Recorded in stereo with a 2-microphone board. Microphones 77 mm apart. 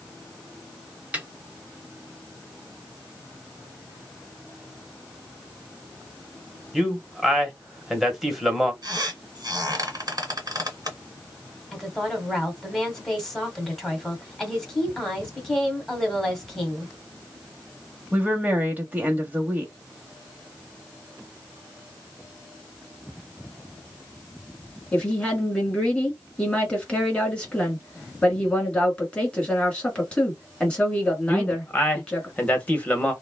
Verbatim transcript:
You, I, and that thief Lamont. At the thought of Ralph, the man's face softened a trifle, and his keen eyes became a little less keen. We were married at the end of the week. If he hadn't been greedy, he might have carried out his plan. But he wanted our potatoes and our supper too, and so he got neither. You, I, and that thief Lamont.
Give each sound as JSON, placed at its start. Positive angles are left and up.
{"t": 1.1, "sound": "a snare drum", "side_deg": -20, "distance_m": 0.9}
{"t": 6.7, "sound": "a man speaking", "side_deg": -5, "distance_m": 1.0}
{"t": 8.8, "sound": "a squeak", "side_deg": -55, "distance_m": 1.5}
{"t": 11.7, "sound": "a woman speaking", "side_deg": 5, "distance_m": 1.4}
{"t": 18.1, "sound": "a woman speaking", "side_deg": -20, "distance_m": 1.1}
{"t": 24.9, "sound": "a woman speaking", "side_deg": 15, "distance_m": 1.5}
{"t": 31.3, "sound": "a man speaking", "side_deg": 20, "distance_m": 0.9}